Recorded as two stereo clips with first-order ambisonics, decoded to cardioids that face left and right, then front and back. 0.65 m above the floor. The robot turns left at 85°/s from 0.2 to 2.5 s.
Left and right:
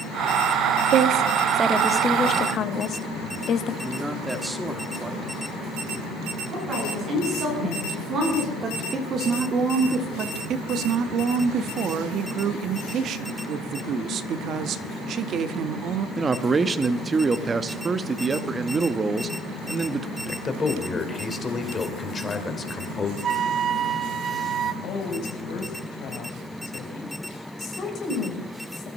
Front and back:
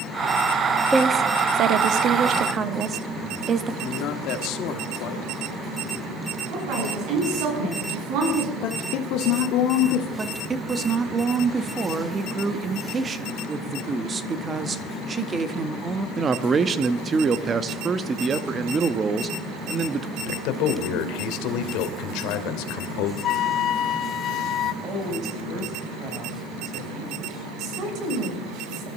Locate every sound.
0.9 s a woman speaking: 95° right, 0.9 m; by 3.7 s 130° left, 0.9 m
3.8 s a man speaking: 5° right, 1.4 m
6.5 s a woman speaking: 150° right, 7 m
8.6 s a woman speaking: 30° right, 1.5 m
10.2 s a woman speaking: 120° right, 0.9 m
16.2 s a man speaking: 140° right, 0.6 m
20.2 s a man speaking: 15° left, 2.0 m
23.2 s a flute: 40° right, 0.7 m
24.8 s a woman speaking: 130° left, 4 m
27.6 s a woman speaking: 145° left, 4 m